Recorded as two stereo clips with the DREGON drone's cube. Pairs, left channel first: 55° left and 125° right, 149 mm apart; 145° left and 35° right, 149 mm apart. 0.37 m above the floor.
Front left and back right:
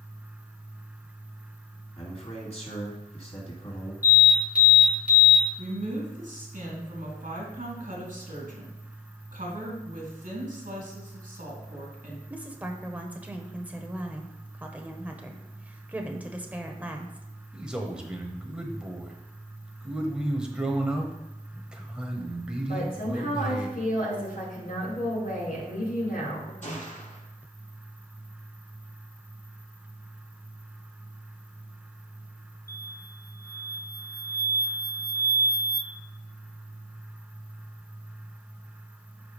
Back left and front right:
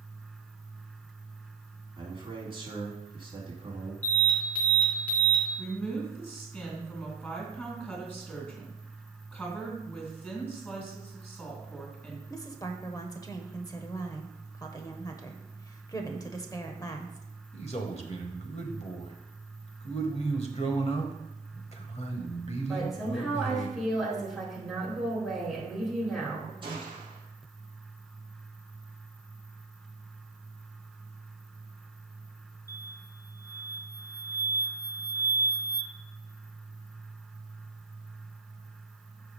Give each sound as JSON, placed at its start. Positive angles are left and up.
{"t": 2.0, "sound": "a man speaking", "azimuth_deg": 15, "distance_m": 2.5}
{"t": 4.0, "sound": "an alarm", "azimuth_deg": 65, "distance_m": 3.5}
{"t": 5.6, "sound": "a woman speaking", "azimuth_deg": -135, "distance_m": 3.0}
{"t": 12.3, "sound": "a woman speaking", "azimuth_deg": 170, "distance_m": 0.9}
{"t": 17.5, "sound": "a man speaking", "azimuth_deg": 155, "distance_m": 1.1}
{"t": 22.7, "sound": "a woman speaking", "azimuth_deg": 55, "distance_m": 3.5}
{"t": 26.6, "sound": "a gunshot", "azimuth_deg": 20, "distance_m": 3.5}
{"t": 32.7, "sound": "an explosion", "azimuth_deg": 105, "distance_m": 0.5}